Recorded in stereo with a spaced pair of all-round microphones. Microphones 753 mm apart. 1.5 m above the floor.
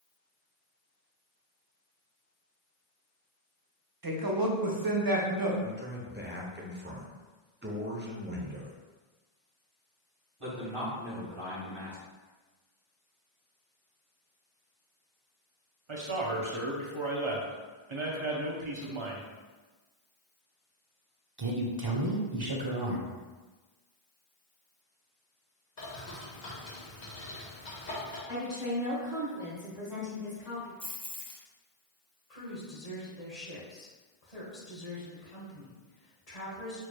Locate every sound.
4.0 s a woman speaking: 30° right (ahead or behind), 0.6 m
5.6 s a man speaking: 15° right (ahead or behind), 0.5 m
10.4 s a man speaking: 40° right (ahead or behind), 1.6 m
15.9 s a man speaking: 40° right (ahead or behind), 0.7 m
21.4 s a man speaking: 35° right (ahead or behind), 0.6 m
25.8 s a bird: 65° left (ahead or behind), 1.3 m
28.3 s a woman speaking: centre (ahead or behind), 1.5 m
30.8 s keys jangling: 5° left (ahead or behind), 0.6 m
32.3 s a woman speaking: 55° left (ahead or behind), 1.2 m